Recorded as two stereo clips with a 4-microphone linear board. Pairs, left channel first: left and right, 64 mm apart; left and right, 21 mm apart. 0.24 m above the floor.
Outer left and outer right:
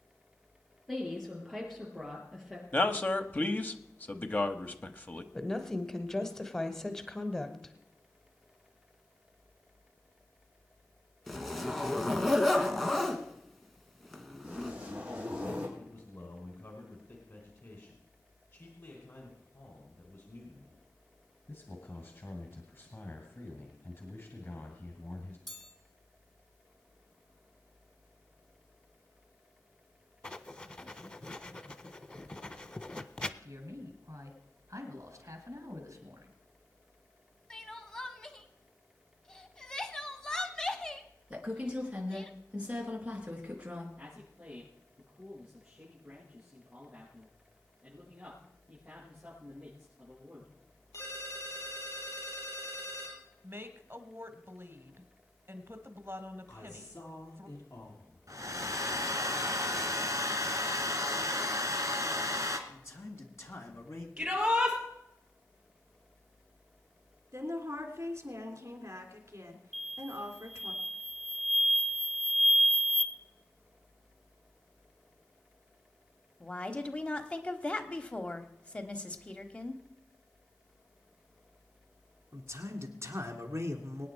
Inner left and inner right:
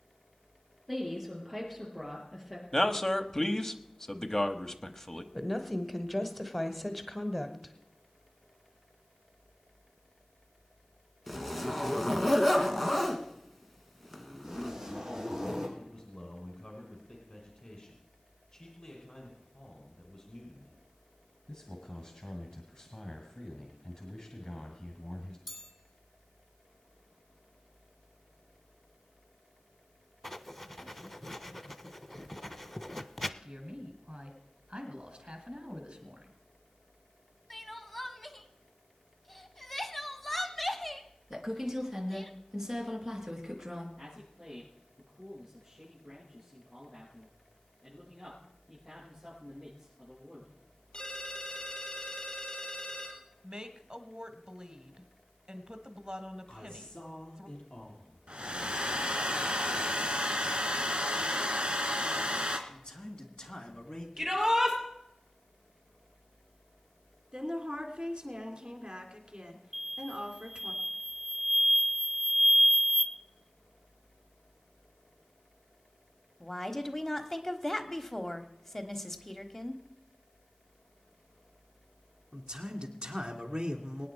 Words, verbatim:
Ladies, when pipes were brought, effect... Now, sir, please, said the guard respectfully. But nothing can justify such conduct. This will cause Charlie to perspire freely and to wish to God he had worn his... Dear me, why, I've lost half an hour this morning. They don't love me! They don't love me! Let cook until tender and serve on a platter with cooked rye. As he played, the coolness of shady branches seemed all about him, and looking up, he found himself in the midst of a wood. Make a wart bleed, and put the blood on a penny. I saw it all. From time to time, a rain... Get off! Then the hard-faced man came back again and offered twenty... Why did we not think of that before? Said Missus Peterkin. From time to time, a ray of mo-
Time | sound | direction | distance
0.9 | a woman speaking | centre (ahead or behind) | 5.5 m
2.7 | a man speaking | 25° left (ahead or behind) | 1.0 m
5.3 | a woman speaking | 5° left (ahead or behind) | 1.2 m
11.3 | a zipper | centre (ahead or behind) | 1.5 m
14.4 | a zipper | 20° right (ahead or behind) | 5 m
15.8 | a man speaking | 50° left (ahead or behind) | 2.5 m
21.5 | a man speaking | 40° left (ahead or behind) | 2 m
25.5 | a chime | centre (ahead or behind) | 2.5 m
30.2 | writing | 15° left (ahead or behind) | 0.7 m
33.4 | a man speaking | 60° right (ahead or behind) | 2.5 m
37.5 | crying | 10° left (ahead or behind) | 1.0 m
41.3 | a woman speaking | 20° right (ahead or behind) | 3.5 m
44.0 | a man speaking | 20° right (ahead or behind) | 7 m
50.9 | a ringtone | 65° left (ahead or behind) | 4.5 m
53.4 | a woman speaking | 40° right (ahead or behind) | 1.4 m
56.5 | a man speaking | 75° left (ahead or behind) | 5.5 m
58.3 | a hair dryer | 65° right (ahead or behind) | 2.5 m
62.7 | a man speaking | 50° left (ahead or behind) | 2.5 m
64.2 | a shout | 15° right (ahead or behind) | 5 m
67.3 | a woman speaking | 50° right (ahead or behind) | 3 m
69.7 | an explosion | 5° left (ahead or behind) | 1.0 m
76.4 | a woman speaking | 20° left (ahead or behind) | 1.1 m
82.3 | a man speaking | 50° right (ahead or behind) | 1.9 m